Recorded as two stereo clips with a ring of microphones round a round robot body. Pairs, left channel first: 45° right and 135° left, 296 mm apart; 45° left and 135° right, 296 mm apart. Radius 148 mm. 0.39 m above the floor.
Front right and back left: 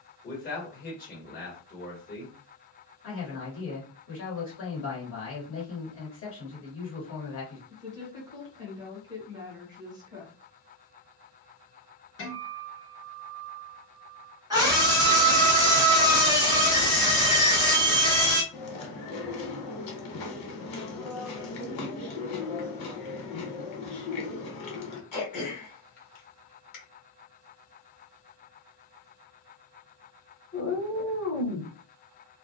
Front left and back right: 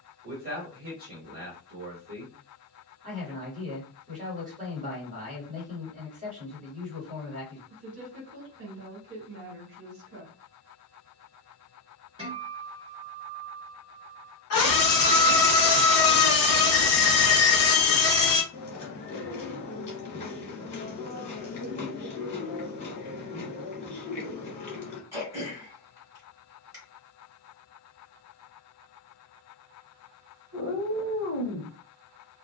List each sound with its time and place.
0.2 s a man speaking: 90° right, 1.4 m
3.0 s a man speaking: 75° right, 1.5 m
7.7 s a woman speaking: 155° right, 1.1 m
12.2 s a guitar: 70° right, 1.2 m
14.5 s a scream: 60° left, 1.2 m
18.5 s chewing: 25° right, 0.9 m
25.1 s throat clearing: 55° right, 1.5 m
30.5 s a cat meowing: 95° right, 1.2 m